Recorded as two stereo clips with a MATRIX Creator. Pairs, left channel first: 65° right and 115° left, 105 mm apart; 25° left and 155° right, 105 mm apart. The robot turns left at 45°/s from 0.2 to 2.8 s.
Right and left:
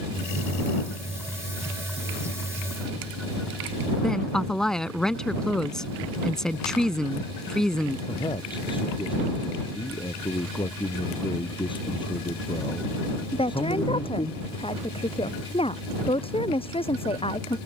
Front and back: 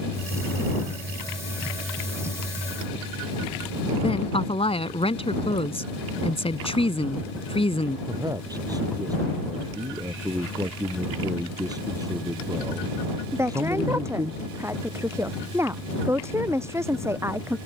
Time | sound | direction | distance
4.0 | a woman speaking | 15° left | ?
8.1 | a man speaking | 105° right | ?
13.3 | a woman speaking | 95° right | ?